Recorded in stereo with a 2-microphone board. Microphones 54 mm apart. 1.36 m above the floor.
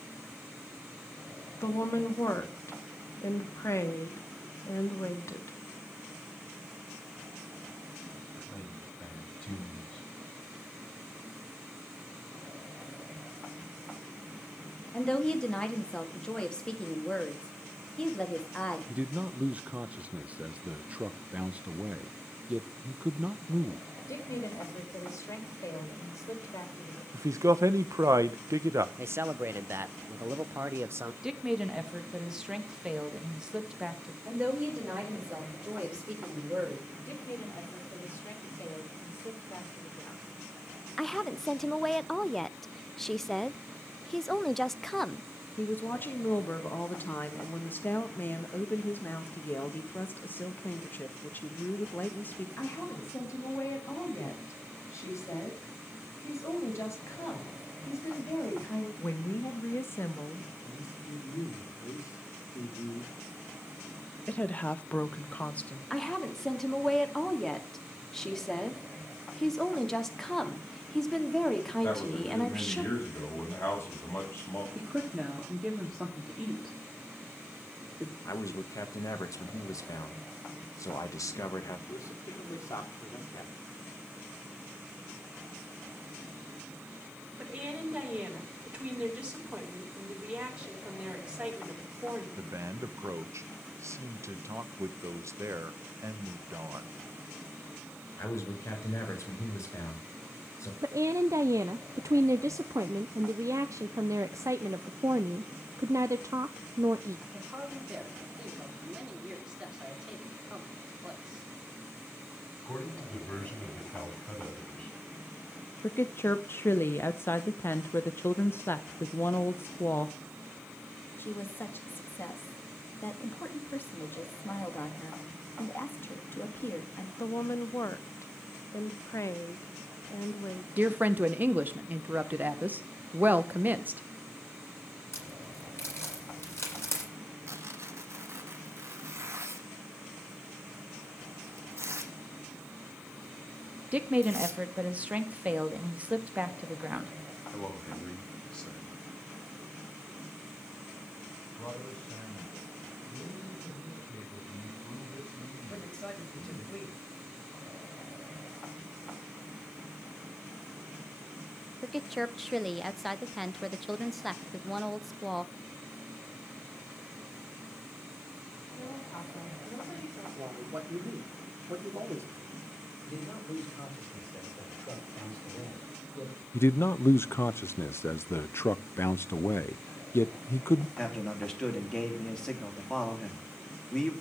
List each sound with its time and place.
1.6 s a woman speaking: 55° left (ahead or behind), 2.5 m
8.1 s a man speaking: 25° left (ahead or behind), 9.5 m
14.9 s a woman speaking: 15° left (ahead or behind), 2.5 m
18.9 s a man speaking: 30° right (ahead or behind), 0.6 m
24.1 s a woman speaking: 70° left (ahead or behind), 3 m
27.1 s a man speaking: 70° right (ahead or behind), 1.0 m
29.0 s a man speaking: 50° right (ahead or behind), 0.9 m
31.2 s a woman speaking: 10° right (ahead or behind), 2.0 m
34.2 s a woman speaking: 20° right (ahead or behind), 5 m
37.0 s a woman speaking: 40° left (ahead or behind), 4.5 m
41.0 s a woman speaking: 5° left (ahead or behind), 0.6 m
45.6 s a woman speaking: 35° left (ahead or behind), 1.5 m
52.6 s a woman speaking: 55° left (ahead or behind), 8.5 m
59.0 s a woman speaking: 45° left (ahead or behind), 2 m
60.6 s a man speaking: 75° left (ahead or behind), 4 m
64.3 s a woman speaking: 25° left (ahead or behind), 1.0 m
65.9 s a woman speaking: 10° left (ahead or behind), 2.5 m
71.8 s a man speaking: 45° left (ahead or behind), 8 m
74.8 s a woman speaking: centre (ahead or behind), 3 m
78.2 s a man speaking: 80° left, 2 m
81.9 s a man speaking: 75° left (ahead or behind), 4 m
87.4 s a woman speaking: 20° right (ahead or behind), 6 m
92.4 s a man speaking: 60° right (ahead or behind), 1.1 m
98.2 s a man speaking: 60° left (ahead or behind), 6.5 m
100.8 s a woman speaking: 70° right (ahead or behind), 0.7 m
107.2 s a man speaking: 15° right (ahead or behind), 4 m
112.6 s a man speaking: 25° left (ahead or behind), 9.5 m
115.8 s a woman speaking: 50° left (ahead or behind), 0.7 m
121.2 s a woman speaking: 45° left (ahead or behind), 2.5 m
127.2 s a woman speaking: 60° left (ahead or behind), 0.9 m
130.8 s a woman speaking: 35° right (ahead or behind), 1.3 m
135.1 s a crack: 45° left (ahead or behind), 9.5 m
137.5 s tearing paper: 50° right (ahead or behind), 1.7 m
143.9 s a woman speaking: 25° right (ahead or behind), 1.7 m
147.5 s a man speaking: 15° left (ahead or behind), 4 m
151.6 s a man speaking: 20° left (ahead or behind), 9.5 m
155.7 s a man speaking: 15° left (ahead or behind), 5.5 m
161.8 s a woman speaking: centre (ahead or behind), 1.0 m
168.7 s a woman speaking: 45° left (ahead or behind), 5 m
170.4 s a man speaking: 45° right (ahead or behind), 3.5 m
173.0 s a man speaking: 30° left (ahead or behind), 9 m
176.5 s a man speaking: 50° left (ahead or behind), 0.6 m
181.0 s a man speaking: 10° left (ahead or behind), 3.5 m